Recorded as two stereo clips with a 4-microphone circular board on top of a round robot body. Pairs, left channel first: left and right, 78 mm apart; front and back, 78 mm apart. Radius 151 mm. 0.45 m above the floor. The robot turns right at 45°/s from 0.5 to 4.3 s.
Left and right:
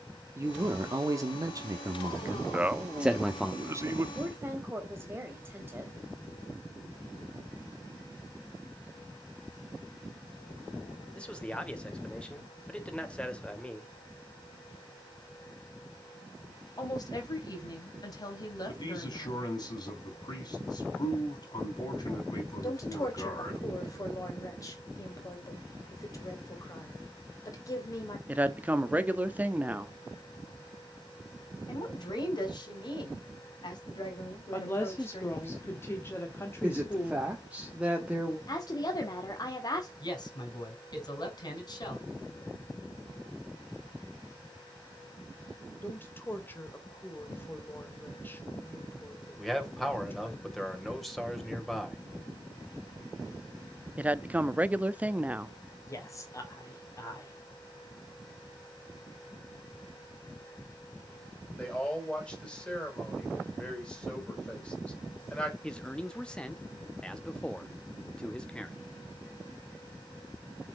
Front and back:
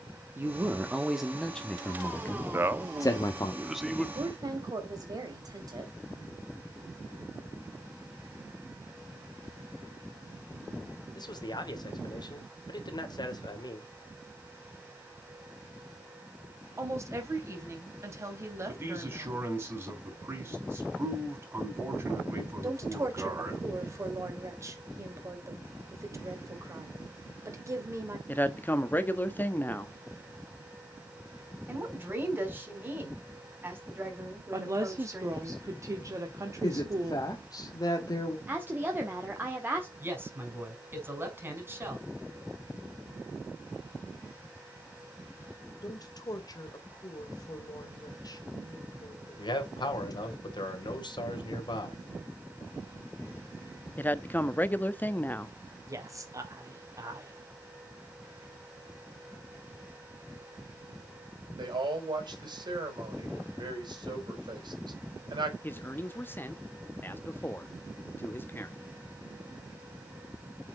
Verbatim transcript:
You were always mentioning her, Monica, said my father. Lord Fancourt was very attentive. This was the obvious explanation, but it did not satisfy me. Almost every evening, until he left her. These assurances of the priests proved, unfortunately for Don't the poor guard. Don't torture a poor, forlorn wretch, he implored them, with a dreadful cry. But give me my... It had become a regular thing now. And what dream does she mean? Asked the dragoon. Unless his girls could teach at a country Is school. Is it the facts that there... As to the other matter, I have asked... Yes, my boy. It's a left-handed shell. Don't torture a poor, forlorn wretch. We have power enough, but there are no stars nearby. It had become a regular thing now. Yes, I... I... They all watched the ceremony with very sober faces, and I... His earnings were sent, as before, to his parent.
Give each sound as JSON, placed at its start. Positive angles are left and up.
{"t": 0.4, "sound": "a man speaking", "azimuth_deg": -130, "distance_m": 1.1}
{"t": 2.5, "sound": "a man speaking", "azimuth_deg": -155, "distance_m": 1.0}
{"t": 4.2, "sound": "a woman speaking", "azimuth_deg": -160, "distance_m": 2.0}
{"t": 11.2, "sound": "a man speaking", "azimuth_deg": 15, "distance_m": 2.5}
{"t": 16.8, "sound": "a woman speaking", "azimuth_deg": 125, "distance_m": 3.0}
{"t": 18.7, "sound": "a man speaking", "azimuth_deg": 120, "distance_m": 4.5}
{"t": 22.6, "sound": "a woman speaking", "azimuth_deg": 130, "distance_m": 3.0}
{"t": 28.3, "sound": "a woman speaking", "azimuth_deg": -40, "distance_m": 1.4}
{"t": 31.7, "sound": "a woman speaking", "azimuth_deg": 115, "distance_m": 4.0}
{"t": 34.5, "sound": "a woman speaking", "azimuth_deg": 140, "distance_m": 1.7}
{"t": 36.6, "sound": "a woman speaking", "azimuth_deg": -15, "distance_m": 1.9}
{"t": 38.5, "sound": "a woman speaking", "azimuth_deg": 115, "distance_m": 1.6}
{"t": 40.0, "sound": "a man speaking", "azimuth_deg": 120, "distance_m": 5.0}
{"t": 45.8, "sound": "a woman speaking", "azimuth_deg": 30, "distance_m": 2.5}
{"t": 49.4, "sound": "a man speaking", "azimuth_deg": 5, "distance_m": 3.0}
{"t": 54.0, "sound": "a woman speaking", "azimuth_deg": -40, "distance_m": 0.8}
{"t": 55.9, "sound": "a man speaking", "azimuth_deg": 135, "distance_m": 3.0}
{"t": 61.6, "sound": "a man speaking", "azimuth_deg": 165, "distance_m": 4.0}
{"t": 65.6, "sound": "a man speaking", "azimuth_deg": 25, "distance_m": 1.0}